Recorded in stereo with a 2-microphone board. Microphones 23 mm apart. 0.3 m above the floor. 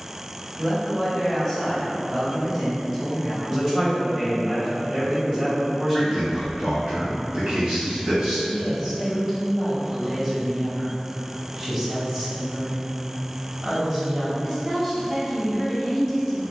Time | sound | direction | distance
0.6 | a man speaking | 5° right (ahead or behind) | 1.3 m
3.4 | a man speaking | 25° right (ahead or behind) | 1.2 m
5.9 | a man speaking | 55° right (ahead or behind) | 1.5 m
8.5 | a woman speaking | 20° right (ahead or behind) | 1.0 m
14.4 | a woman speaking | 5° right (ahead or behind) | 1.0 m